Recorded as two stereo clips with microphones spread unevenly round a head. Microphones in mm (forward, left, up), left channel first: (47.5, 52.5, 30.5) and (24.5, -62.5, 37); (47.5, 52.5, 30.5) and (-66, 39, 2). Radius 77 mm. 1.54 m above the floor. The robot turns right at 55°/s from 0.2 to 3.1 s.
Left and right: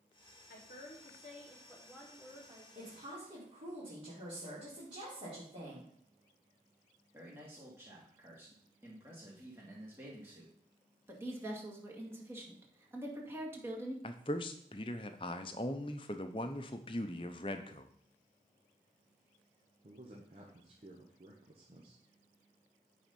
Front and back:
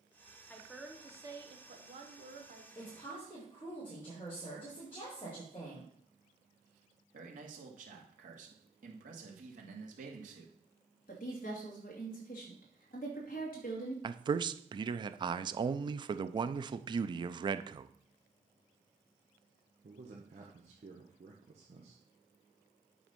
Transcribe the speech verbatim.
I heard to say it's but one word I It's positive cruelty to her, sir, to suggest such a thing. Very nice old chap, Carson. Impressive even in his bathing suit. But these vessels were insufficient, and they prepared to build an... At first, Peter had eyes only for the wonderful beauty of Redcoat. There was an atmosphere of recklessness.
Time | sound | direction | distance
0.5 | a woman speaking | 85° left | 1.1 m
2.8 | a woman speaking | 70° right | 4 m
7.1 | a man speaking | 175° right | 2 m
11.1 | a woman speaking | 30° right | 2 m
14.0 | a man speaking | 135° left | 0.6 m
19.8 | a man speaking | 150° right | 1.0 m